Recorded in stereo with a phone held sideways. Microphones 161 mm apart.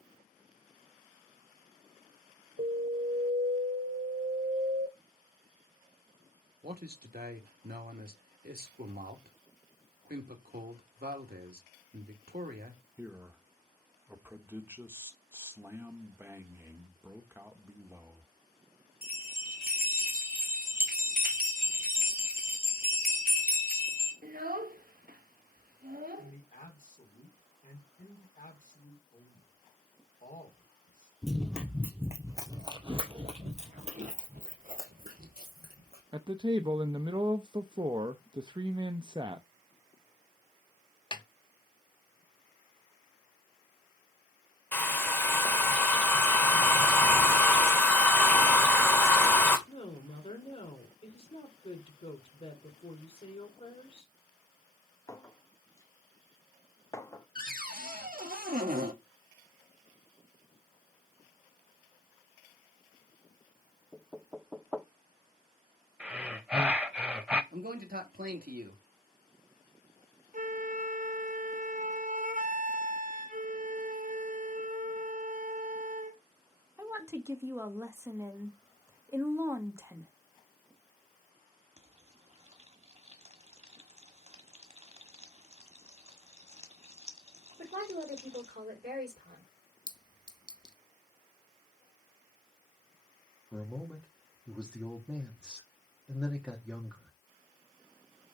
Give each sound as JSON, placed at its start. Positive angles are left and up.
{"t": 2.6, "sound": "an alarm", "side_deg": -85, "distance_m": 2.0}
{"t": 6.6, "sound": "a man speaking", "side_deg": -70, "distance_m": 1.8}
{"t": 13.0, "sound": "a man speaking", "side_deg": -15, "distance_m": 1.2}
{"t": 19.0, "sound": "a bell", "side_deg": -65, "distance_m": 3.0}
{"t": 24.2, "sound": "a child speaking", "side_deg": -65, "distance_m": 0.8}
{"t": 26.2, "sound": "a man speaking", "side_deg": 55, "distance_m": 3.5}
{"t": 31.2, "sound": "running footsteps", "side_deg": 0, "distance_m": 1.5}
{"t": 36.1, "sound": "a man speaking", "side_deg": -30, "distance_m": 0.7}
{"t": 41.1, "sound": "a snare drum", "side_deg": 30, "distance_m": 0.8}
{"t": 44.7, "sound": "a hair dryer", "side_deg": 10, "distance_m": 1.6}
{"t": 49.7, "sound": "a woman speaking", "side_deg": 35, "distance_m": 3.5}
{"t": 55.1, "sound": "a clink", "side_deg": 20, "distance_m": 0.9}
{"t": 57.4, "sound": "a cupboard door", "side_deg": -65, "distance_m": 1.5}
{"t": 63.9, "sound": "knocking", "side_deg": -5, "distance_m": 0.7}
{"t": 66.0, "sound": "breathing", "side_deg": -5, "distance_m": 1.0}
{"t": 67.5, "sound": "a man speaking", "side_deg": -65, "distance_m": 2.0}
{"t": 70.3, "sound": "a flute", "side_deg": -55, "distance_m": 0.7}
{"t": 76.8, "sound": "a woman speaking", "side_deg": -15, "distance_m": 1.3}
{"t": 81.8, "sound": "frying", "side_deg": -40, "distance_m": 1.4}
{"t": 87.6, "sound": "a woman speaking", "side_deg": -80, "distance_m": 3.5}
{"t": 89.9, "sound": "a clink", "side_deg": 25, "distance_m": 0.7}
{"t": 93.5, "sound": "a man speaking", "side_deg": 5, "distance_m": 1.5}